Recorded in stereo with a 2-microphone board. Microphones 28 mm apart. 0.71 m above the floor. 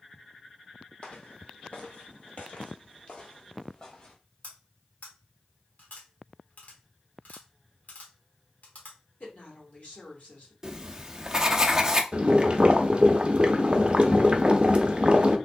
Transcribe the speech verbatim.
It not only serves as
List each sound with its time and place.
1.0 s footsteps: 45° left (ahead or behind), 1.5 m; by 4.2 s 30° left (ahead or behind), 1.4 m
4.4 s cutlery clinking: 70° left (ahead or behind), 1.3 m
9.2 s a woman speaking: 60° left (ahead or behind), 1.6 m
10.6 s writing: 20° right (ahead or behind), 0.5 m
12.1 s boiling: 35° right (ahead or behind), 0.6 m